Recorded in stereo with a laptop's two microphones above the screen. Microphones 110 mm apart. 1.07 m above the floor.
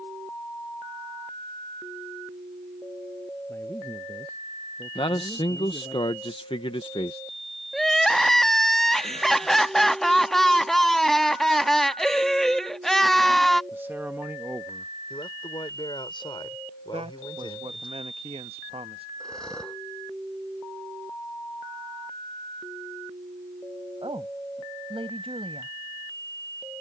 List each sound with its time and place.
3.5 s a man speaking: 20° left (ahead or behind)
5.0 s a man speaking: 50° left (ahead or behind)
7.7 s crying: 5° left (ahead or behind)
13.7 s a man speaking: 20° right (ahead or behind)
15.1 s a man speaking: 50° left (ahead or behind)
16.9 s a man speaking: 60° right (ahead or behind)
19.2 s breathing: 5° left (ahead or behind)
24.0 s a woman speaking: 55° right (ahead or behind)